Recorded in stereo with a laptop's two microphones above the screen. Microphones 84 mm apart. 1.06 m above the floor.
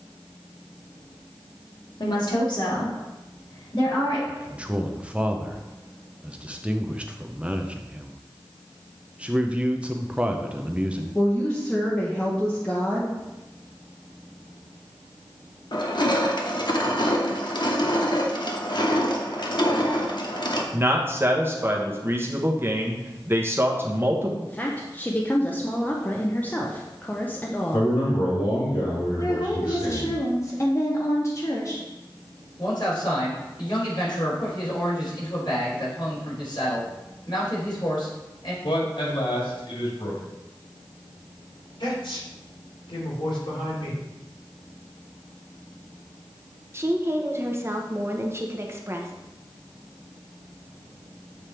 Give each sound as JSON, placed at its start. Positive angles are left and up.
{"t": 2.0, "sound": "a woman speaking", "side_deg": 60, "distance_m": 1.9}
{"t": 4.3, "sound": "a man speaking", "side_deg": -15, "distance_m": 0.6}
{"t": 11.2, "sound": "a woman speaking", "side_deg": 15, "distance_m": 0.8}
{"t": 15.7, "sound": "crushing", "side_deg": 55, "distance_m": 0.8}
{"t": 20.7, "sound": "a man speaking", "side_deg": -25, "distance_m": 0.8}
{"t": 24.4, "sound": "a woman speaking", "side_deg": 20, "distance_m": 0.6}
{"t": 27.7, "sound": "a man speaking", "side_deg": 65, "distance_m": 1.8}
{"t": 29.2, "sound": "a woman speaking", "side_deg": 35, "distance_m": 2.0}
{"t": 32.6, "sound": "a man speaking", "side_deg": 55, "distance_m": 3.5}
{"t": 38.6, "sound": "a man speaking", "side_deg": 75, "distance_m": 1.8}
{"t": 41.8, "sound": "a man speaking", "side_deg": 75, "distance_m": 3.0}
{"t": 46.7, "sound": "a woman speaking", "side_deg": -30, "distance_m": 1.0}